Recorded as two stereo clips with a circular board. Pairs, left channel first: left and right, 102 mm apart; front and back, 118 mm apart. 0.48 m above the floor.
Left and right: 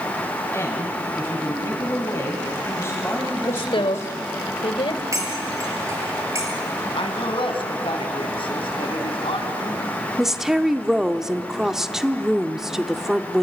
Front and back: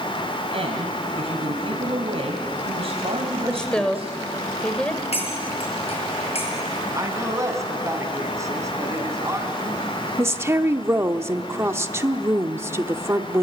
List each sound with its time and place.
0.5 s a woman speaking: 155° left, 3.5 m
3.5 s a woman speaking: 80° left, 1.9 m
5.1 s cutlery clinking: 30° right, 6 m
7.0 s a man speaking: 115° left, 3.5 m
10.2 s a woman speaking: 170° right, 1.0 m